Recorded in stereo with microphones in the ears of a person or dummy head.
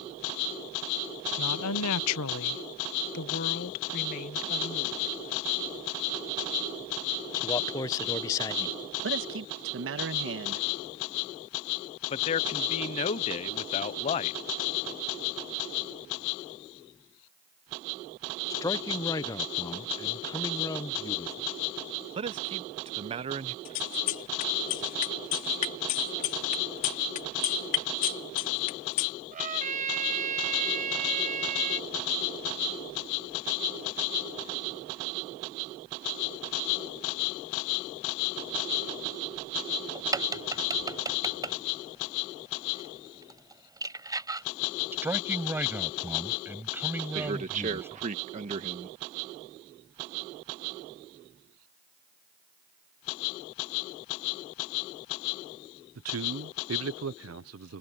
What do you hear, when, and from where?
1.4 s a woman speaking: 75° left (ahead or behind); by 5.1 s 40° left (ahead or behind)
7.4 s a man speaking: 15° left (ahead or behind)
9.0 s a man speaking: 75° right (ahead or behind)
12.1 s a man speaking: 30° left (ahead or behind)
18.5 s a man speaking: 15° left (ahead or behind)
22.1 s a man speaking: 35° right (ahead or behind)
23.6 s scissors: 30° left (ahead or behind)
29.3 s a trumpet: 45° right (ahead or behind)
40.0 s a crack: 25° right (ahead or behind)
44.9 s a man speaking: 15° right (ahead or behind)
47.1 s a man speaking: 45° right (ahead or behind)
56.0 s a man speaking: 85° right